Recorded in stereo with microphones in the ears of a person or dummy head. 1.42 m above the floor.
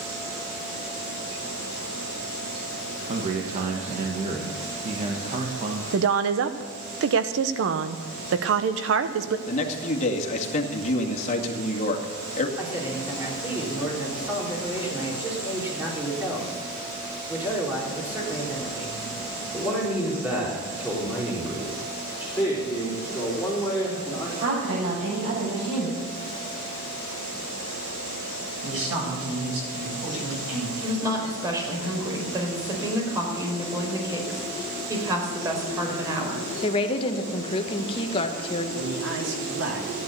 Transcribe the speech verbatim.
Hungry at times and weary, he has corresponded. The dawn is up. The guest is gone. The cottage hearth is lit. The next few days I spent in viewing the sights of New York. Every I said anything I please, in order to follow the declaration I had just made should not be withheld, which otherwise would certainly have been the case. But what I mean is that, till the mining group. Speak, you go one way and I can't hang on any other than him. We stopped and used unfortunately angry. He was not especially hungry, but in sipping the coffee and nibbling the cakes, he passed the best part of an hour. They raided into Pembroke and Keegark to the eyes flat.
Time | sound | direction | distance
3.1 | a man speaking | 40° right (ahead or behind) | 1.8 m
5.9 | a woman speaking | 70° right (ahead or behind) | 1.1 m
9.5 | a man speaking | 40° left (ahead or behind) | 2 m
12.6 | a man speaking | 15° right (ahead or behind) | 4 m
19.5 | a man speaking | 15° right (ahead or behind) | 4 m
22.4 | a man speaking | 5° left (ahead or behind) | 4 m
24.4 | a woman speaking | 75° right (ahead or behind) | 6.5 m
28.6 | a man speaking | 80° right | 8.5 m
30.8 | a woman speaking | 20° right (ahead or behind) | 4.5 m
36.6 | a woman speaking | 30° left (ahead or behind) | 1.6 m
38.8 | a man speaking | 80° right | 3.5 m